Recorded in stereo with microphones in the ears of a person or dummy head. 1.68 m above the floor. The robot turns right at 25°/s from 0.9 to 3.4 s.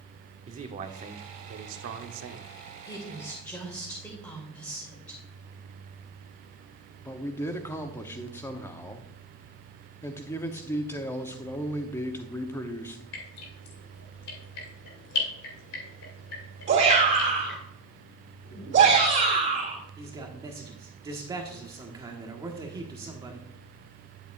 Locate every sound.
0.5 s a man speaking: 145° right, 0.9 m; by 2.5 s 105° right, 0.9 m
2.9 s a woman speaking: 30° left (ahead or behind), 2.5 m; by 5.2 s 15° left (ahead or behind), 2.5 m
7.0 s a man speaking: 20° left (ahead or behind), 0.8 m
13.1 s dripping: 80° left, 2.5 m
16.7 s a shout: 35° right (ahead or behind), 3 m
20.0 s a man speaking: 15° right (ahead or behind), 1.3 m